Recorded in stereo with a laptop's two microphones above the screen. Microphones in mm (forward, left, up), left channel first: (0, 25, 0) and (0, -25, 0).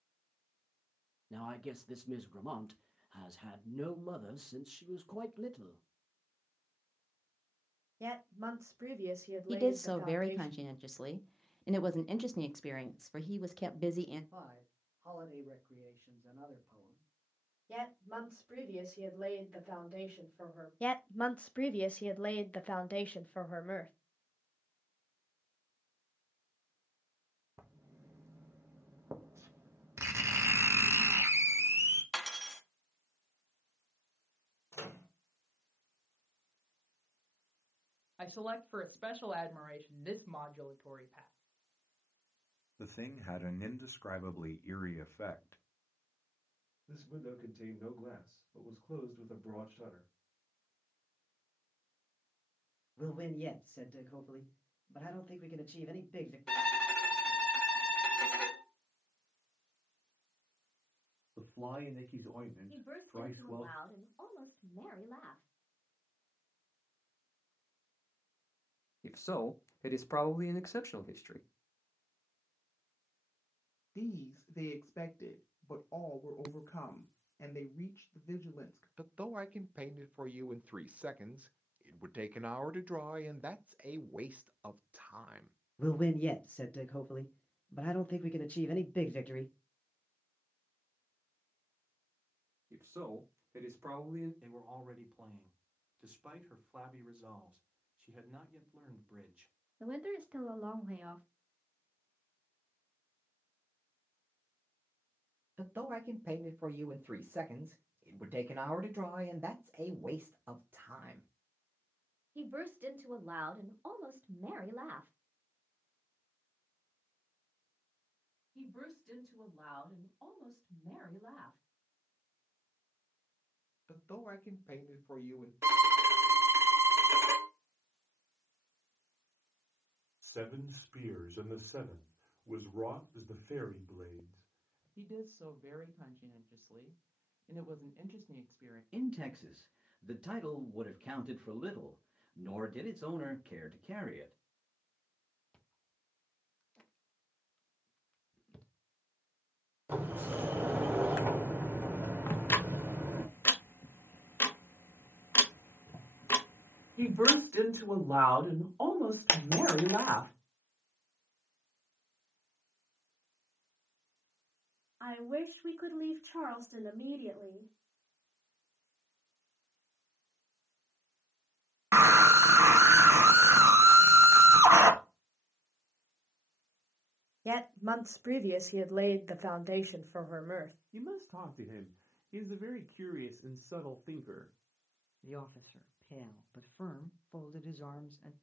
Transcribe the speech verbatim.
Now, I guess this Miss Grammont has had no mother since she was quite little. Yet, months previous, he had He did laid the so very foundation. conscientiously, and it was an interesting experience, for he was kept busy and Five, holiday recreations and other poems. Yet, months previous, he had laid the foundation for her. Yet, months previous, he had laid the foundation for her mirth. I select for a special admiration this modulatory path. The thing had an indescribably eerie effect. This window contained no glass, but was closed with a broad shutter. We'll win yet, said Dick hopefully, but I don't think we can achieve any big victory. The fly in Nicky's ointment. He burst thrice into well... a loud and almost merry laugh. If so, it is probably an exceptional history. These they expected, but all were overcome, and they reached the vigilance. But though I can paint it for you in three seconds, it would take an hour to dry, and that's a waste of time. We'll win yet, said Dick hopefully, but I don't think we can achieve any big victory. If so, it is probably... They were already playing. Despite her flabby resolves, she had not yet learned bridge. The winter is still a long way off. But though I can paint it for you in three seconds, it would take an hour to dry, and that's a waste of time. He burst into a loud and almost merry laugh. He burst into a loud and almost merry laugh. But though I can paint it for you in... Seven spears, and the seventh was wrought as the fairy blades. He did so very conscientiously, and it was an interesting experience. In Texas, the title would have counted for little, nor did its owner care to carry it. He burst into a loud and almost merry laugh. I wish we could leave Charleston immediately. Yet, months previous, he had laid the foundation for her mirth. You must talk to him. He is a very curious and subtle thinker. The officer, pale but firm, folded his arms and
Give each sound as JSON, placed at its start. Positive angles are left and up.
{"t": 1.3, "sound": "a man speaking", "side_deg": -10, "distance_m": 0.7}
{"t": 8.0, "sound": "a woman speaking", "side_deg": -65, "distance_m": 1.0}
{"t": 9.5, "sound": "a woman speaking", "side_deg": 5, "distance_m": 0.6}
{"t": 14.3, "sound": "a man speaking", "side_deg": -60, "distance_m": 1.3}
{"t": 17.7, "sound": "a woman speaking", "side_deg": -25, "distance_m": 1.8}
{"t": 20.8, "sound": "a woman speaking", "side_deg": 30, "distance_m": 0.7}
{"t": 27.6, "sound": "writing", "side_deg": -65, "distance_m": 0.7}
{"t": 32.1, "sound": "cutlery clinking", "side_deg": 10, "distance_m": 0.9}
{"t": 34.7, "sound": "a microwave", "side_deg": 65, "distance_m": 1.3}
{"t": 38.2, "sound": "a woman speaking", "side_deg": -25, "distance_m": 0.6}
{"t": 42.8, "sound": "a man speaking", "side_deg": 65, "distance_m": 0.7}
{"t": 46.9, "sound": "a man speaking", "side_deg": -15, "distance_m": 1.5}
{"t": 53.0, "sound": "a man speaking", "side_deg": 30, "distance_m": 1.3}
{"t": 56.5, "sound": "a violin", "side_deg": 15, "distance_m": 1.3}
{"t": 61.4, "sound": "a man speaking", "side_deg": -25, "distance_m": 1.4}
{"t": 62.7, "sound": "a woman speaking", "side_deg": 25, "distance_m": 1.0}
{"t": 69.0, "sound": "a man speaking", "side_deg": 75, "distance_m": 0.6}
{"t": 74.0, "sound": "a woman speaking", "side_deg": 65, "distance_m": 0.6}
{"t": 79.0, "sound": "a man speaking", "side_deg": -25, "distance_m": 0.6}
{"t": 85.8, "sound": "a man speaking", "side_deg": 25, "distance_m": 0.5}
{"t": 92.7, "sound": "a man speaking", "side_deg": -65, "distance_m": 1.7}
{"t": 94.4, "sound": "a man speaking", "side_deg": -20, "distance_m": 1.6}
{"t": 99.8, "sound": "a woman speaking", "side_deg": -25, "distance_m": 1.2}
{"t": 105.6, "sound": "a man speaking", "side_deg": -40, "distance_m": 1.0}
{"t": 112.3, "sound": "a woman speaking", "side_deg": -40, "distance_m": 1.0}
{"t": 118.5, "sound": "a woman speaking", "side_deg": 0, "distance_m": 2.0}
{"t": 123.9, "sound": "a man speaking", "side_deg": 45, "distance_m": 1.0}
{"t": 125.6, "sound": "a violin", "side_deg": -65, "distance_m": 0.6}
{"t": 130.2, "sound": "a man speaking", "side_deg": -60, "distance_m": 2.0}
{"t": 135.0, "sound": "a woman speaking", "side_deg": -45, "distance_m": 1.3}
{"t": 138.9, "sound": "a man speaking", "side_deg": -20, "distance_m": 1.1}
{"t": 145.5, "sound": "chewing", "side_deg": 20, "distance_m": 0.5}
{"t": 149.9, "sound": "a sliding door", "side_deg": -40, "distance_m": 0.8}
{"t": 152.3, "sound": "ticking", "side_deg": 50, "distance_m": 0.7}
{"t": 157.0, "sound": "a woman speaking", "side_deg": -60, "distance_m": 2.5}
{"t": 159.3, "sound": "a dropped coin", "side_deg": 35, "distance_m": 0.8}
{"t": 165.0, "sound": "a woman speaking", "side_deg": -65, "distance_m": 1.9}
{"t": 171.9, "sound": "a scream", "side_deg": -65, "distance_m": 1.2}
{"t": 177.4, "sound": "a woman speaking", "side_deg": -65, "distance_m": 0.6}
{"t": 180.9, "sound": "a man speaking", "side_deg": -70, "distance_m": 0.5}
{"t": 185.2, "sound": "a man speaking", "side_deg": 30, "distance_m": 0.5}